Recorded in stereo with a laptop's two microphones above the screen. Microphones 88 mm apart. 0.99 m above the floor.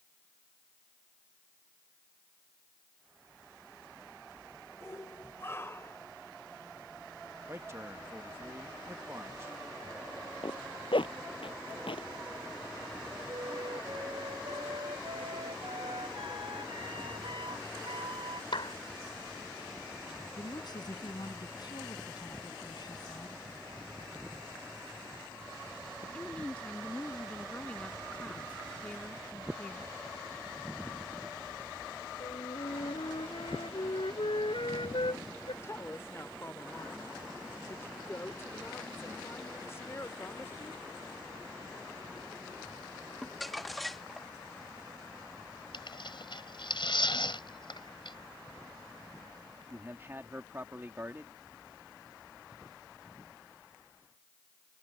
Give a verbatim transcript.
Right turn, forty-three, with Barnes. It looks as if he wanted to kill the photographer, she said. In the meantime, the moon had been growing up clouds, clear and clear. The palace, now Father Martin. Should you go to the mountains and find the snare promised you? You have had her properly guarded?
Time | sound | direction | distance
4.8 | a shout | 30° left (ahead or behind) | ?
7.5 | a man speaking | 30° right (ahead or behind) | ?
10.4 | a zipper | 80° left | ?
13.3 | a flute | 75° right (ahead or behind) | ?
18.5 | a clap | 75° left (ahead or behind) | ?
20.4 | a woman speaking | 55° left (ahead or behind) | ?
26.1 | a woman speaking | 15° left (ahead or behind) | ?
32.2 | a flute | 85° left | ?
35.6 | a woman speaking | 30° left (ahead or behind) | ?
43.2 | crumpling | centre (ahead or behind) | ?
45.7 | tearing paper | 65° left (ahead or behind) | ?
49.7 | a man speaking | 25° right (ahead or behind) | ?